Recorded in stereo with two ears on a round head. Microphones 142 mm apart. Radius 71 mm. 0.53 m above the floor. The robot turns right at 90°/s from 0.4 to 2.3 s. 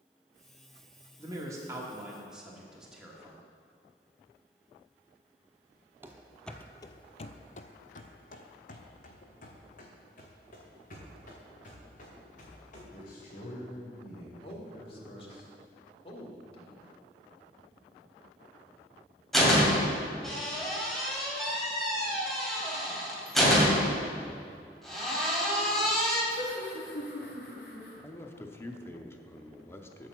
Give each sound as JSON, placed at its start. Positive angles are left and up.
{"t": 1.2, "sound": "a man speaking", "side_deg": -20, "distance_m": 1.2}
{"t": 6.0, "sound": "running footsteps", "side_deg": -15, "distance_m": 0.7}
{"t": 12.9, "sound": "a man speaking", "side_deg": 60, "distance_m": 2.0}
{"t": 14.4, "sound": "a man speaking", "side_deg": 35, "distance_m": 1.6}
{"t": 19.3, "sound": "a door slam", "side_deg": 0, "distance_m": 2.0}
{"t": 26.3, "sound": "laughter", "side_deg": 75, "distance_m": 3.5}
{"t": 28.0, "sound": "a man speaking", "side_deg": 15, "distance_m": 0.6}